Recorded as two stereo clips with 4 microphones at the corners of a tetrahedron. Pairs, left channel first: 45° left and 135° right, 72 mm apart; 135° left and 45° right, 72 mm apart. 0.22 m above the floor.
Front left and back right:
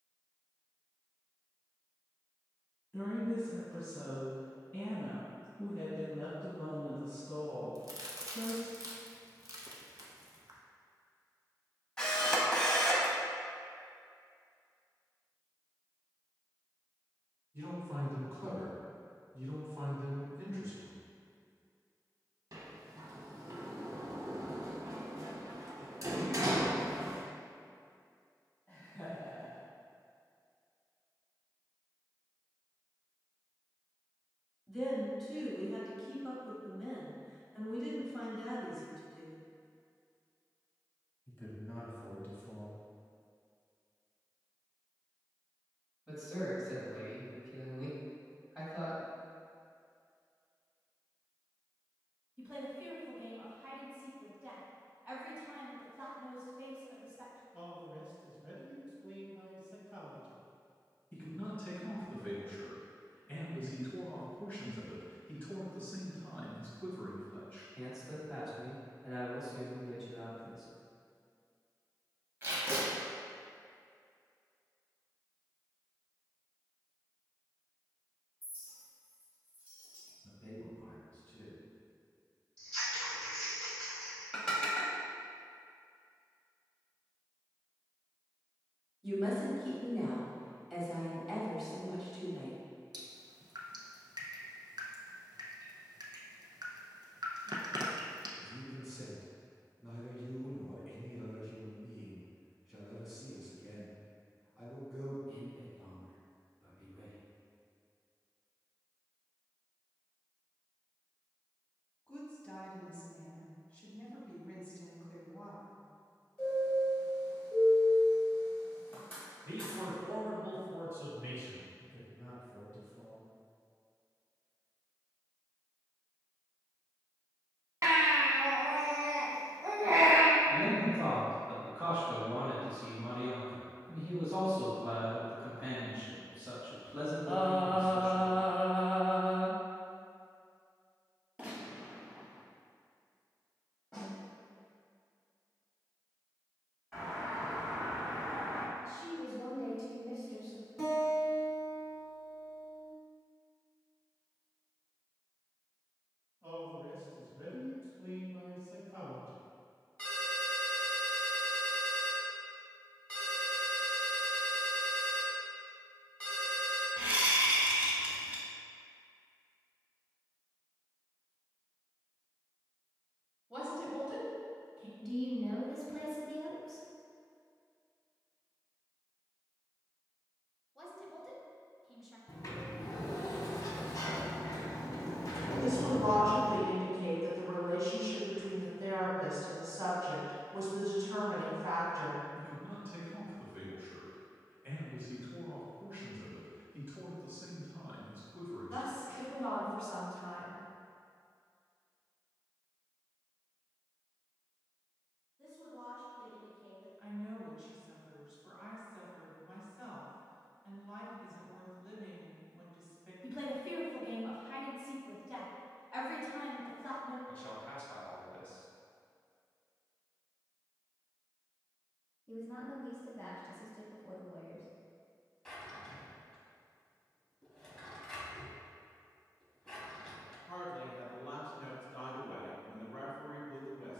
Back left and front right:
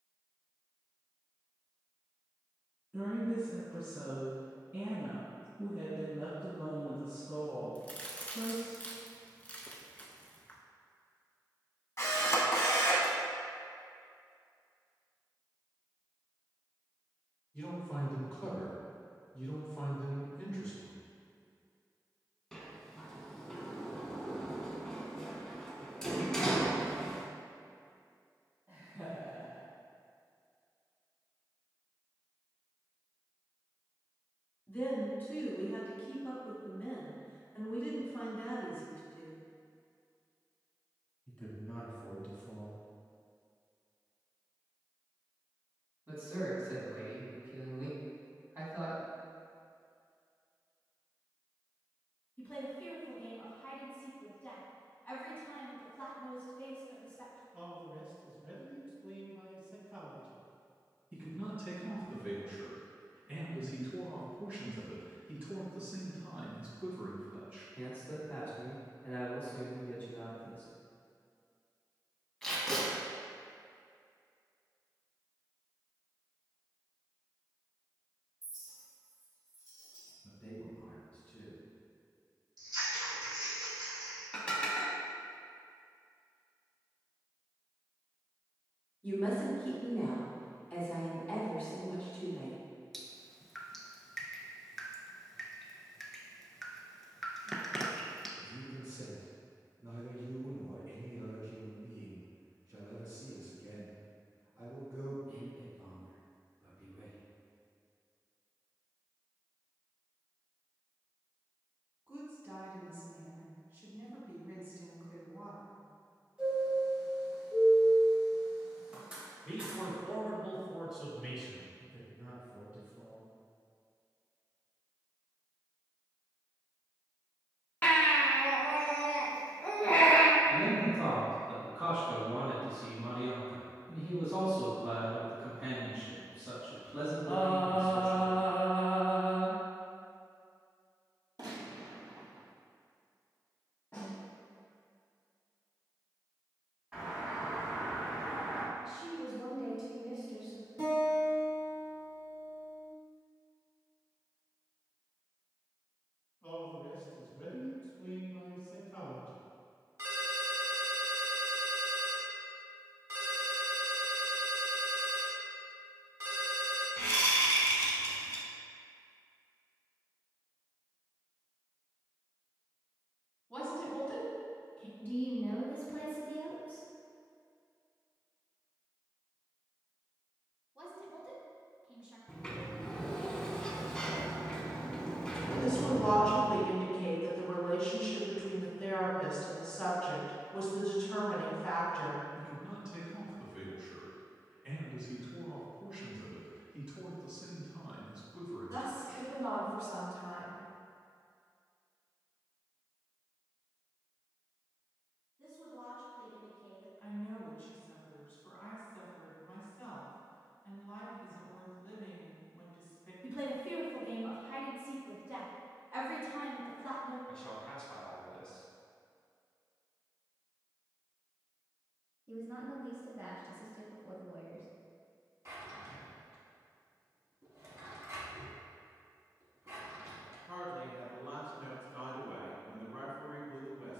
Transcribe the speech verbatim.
During this episode, Anna, who had been left alone in the stall, starts You don't find them clever. You don't find them interesting. Then, too, we had to keep up with the men, and we didn't find that easy to do. He could not afford to fall. "But sir," said the lady, appealingly, "I thought—" You played a fearful game of hide-and-seek with death, every time with the flat-nosed face of the spectre. All the rest is readily explained by psychology." He could not take off the fatal shirt, and as he tore off portions of it, he tore at the same time his quivering flesh. "Can't slip past me, and I will soon get you out of this." But they were pirates, too. You mustn't keep me now, as I am ever so much too late. As you consent, neither you nor any other human being shall ever see us again. I will go in a bit longer, but be ready. Goods dyed in this manner should never be rinsed in clear water. These were formidable forts of masonry. He could not afford to fall. And then he thought that Lukashka wanted to see Marianka, and he was also glad of the companionship of such a pleasant-looking musician. She was one day to be mistress of... All the rest is readily explained by psychology. Wasn't it Walden? Do you know this place of the Oaks? Wasn't it Walden? Came sharply. This would logically indicate that the relationship between the therapist and the subject was the determining factor. He could not take off the fatal shirt, and as he tore off portions of it, he tore at the same time his quivering Thus flesh. It went on for some time. This would logically indicate that I know what she suffers, for I suffered myself, and life isn't worth living when despair... You played a fearful game of hide-and-seek with death, every time with the flat note... I shall pass by all this. He was not in the least abashed as he stood before the lawyers. Hardly had the last notes died away when the referee blew the whistle.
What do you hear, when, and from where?
2.9 s a woman speaking: 10° right, 1.8 m
7.8 s a crack: 160° right, 0.6 m
12.0 s a camera shutter: 120° left, 0.6 m
17.5 s a man speaking: 155° right, 1.6 m
22.5 s a sliding door: 145° right, 0.6 m
28.7 s laughter: 5° right, 1.7 m
34.7 s a woman speaking: 130° left, 1.1 m
41.3 s a man speaking: 75° left, 1.2 m
46.1 s a man speaking: 50° right, 1.8 m
52.4 s a woman speaking: 175° left, 1.6 m
57.5 s a man speaking: 85° right, 1.1 m
61.1 s a man speaking: 5° right, 1.8 m
67.8 s a man speaking: 150° left, 1.2 m
72.4 s tape being pulled: 145° right, 0.8 m
78.4 s a clink: 70° right, 1.7 m
80.2 s a man speaking: 95° left, 1.7 m
82.6 s scissors: 30° right, 1.8 m
84.3 s dishes clattering: 100° left, 0.6 m
89.0 s a woman speaking: 140° left, 1.2 m
92.9 s dripping: 140° right, 0.6 m
98.4 s a man speaking: 45° right, 1.8 m
105.3 s a man speaking: 40° right, 1.5 m
112.1 s a woman speaking: 15° right, 1.1 m
116.4 s a chime: 5° left, 1.4 m
119.5 s a man speaking: 120° right, 1.5 m
121.8 s a man speaking: 10° right, 1.5 m
127.8 s a baby crying: 165° right, 0.8 m
130.5 s a man speaking: 90° right, 1.3 m
137.3 s singing: 130° left, 0.6 m
141.4 s a gunshot: 65° right, 1.1 m
143.9 s a snare drum: 120° left, 1.4 m
146.9 s a doorbell: 45° right, 1.9 m
148.8 s a woman speaking: 20° left, 1.1 m
150.8 s a guitar: 40° right, 2.0 m
156.4 s a man speaking: 175° right, 1.5 m
160.0 s a ringtone: 20° right, 1.4 m
167.0 s a whoosh: 170° left, 0.9 m
173.5 s a woman speaking: straight behind, 1.4 m
175.0 s a woman speaking: 130° left, 1.2 m
180.8 s a woman speaking: 50° right, 0.9 m
182.3 s a sliding door: 60° left, 0.6 m
185.6 s a woman speaking: 150° right, 1.6 m
192.4 s a man speaking: 105° right, 1.2 m
198.7 s a woman speaking: 25° right, 1.9 m
205.4 s a woman speaking: 50° right, 1.7 m
207.0 s a woman speaking: 150° left, 1.4 m
213.2 s a woman speaking: 65° right, 1.8 m
217.3 s a man speaking: 80° left, 1.1 m
222.3 s a woman speaking: 5° right, 1.8 m
225.4 s a drawer: 30° right, 0.9 m
230.5 s a woman speaking: 5° right, 1.3 m